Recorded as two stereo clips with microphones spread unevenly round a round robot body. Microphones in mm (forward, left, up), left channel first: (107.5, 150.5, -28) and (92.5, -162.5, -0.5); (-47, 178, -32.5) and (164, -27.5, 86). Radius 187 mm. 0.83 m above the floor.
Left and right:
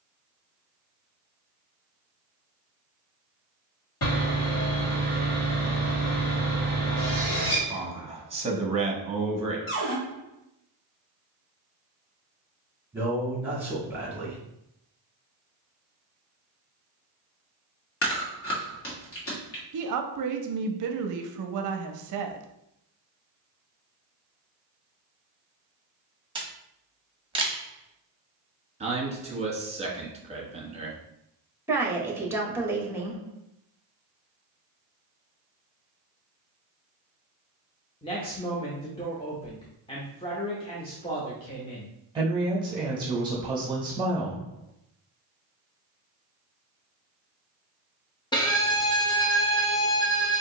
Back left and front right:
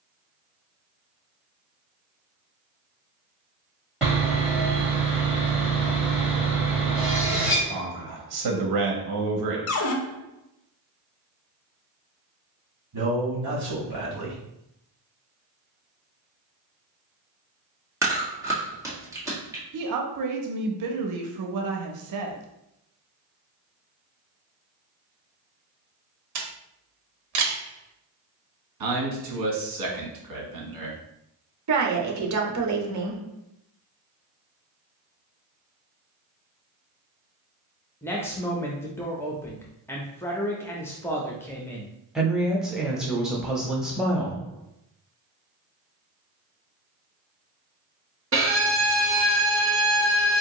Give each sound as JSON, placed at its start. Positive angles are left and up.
{"t": 4.0, "sound": "sawing", "azimuth_deg": 55, "distance_m": 2.0}
{"t": 7.7, "sound": "a man speaking", "azimuth_deg": -20, "distance_m": 1.1}
{"t": 9.7, "sound": "a cupboard door", "azimuth_deg": 150, "distance_m": 0.5}
{"t": 12.9, "sound": "a man speaking", "azimuth_deg": -5, "distance_m": 2.0}
{"t": 18.0, "sound": "chewing", "azimuth_deg": 45, "distance_m": 1.7}
{"t": 19.7, "sound": "a woman speaking", "azimuth_deg": -85, "distance_m": 0.5}
{"t": 26.4, "sound": "a camera shutter", "azimuth_deg": -20, "distance_m": 1.1}
{"t": 28.8, "sound": "a man speaking", "azimuth_deg": -20, "distance_m": 1.4}
{"t": 31.7, "sound": "a woman speaking", "azimuth_deg": -10, "distance_m": 1.0}
{"t": 38.0, "sound": "a man speaking", "azimuth_deg": 135, "distance_m": 0.6}
{"t": 42.1, "sound": "a woman speaking", "azimuth_deg": -165, "distance_m": 0.6}
{"t": 48.3, "sound": "a violin", "azimuth_deg": 15, "distance_m": 1.2}